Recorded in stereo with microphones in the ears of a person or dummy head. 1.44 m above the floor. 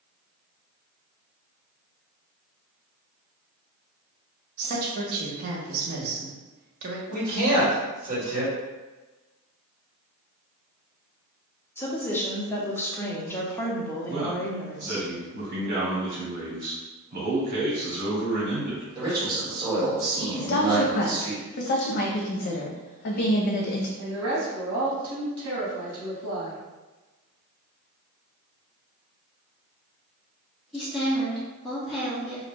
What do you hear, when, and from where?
4.6 s a woman speaking: 50° right (ahead or behind), 0.8 m
7.1 s a man speaking: 55° right (ahead or behind), 1.5 m
11.8 s a woman speaking: 15° left (ahead or behind), 0.6 m
14.1 s a man speaking: 50° right (ahead or behind), 0.8 m
18.9 s a man speaking: 25° right (ahead or behind), 1.3 m
20.4 s a woman speaking: 50° left (ahead or behind), 0.5 m
24.0 s a woman speaking: 75° right (ahead or behind), 1.3 m
30.7 s a woman speaking: centre (ahead or behind), 0.6 m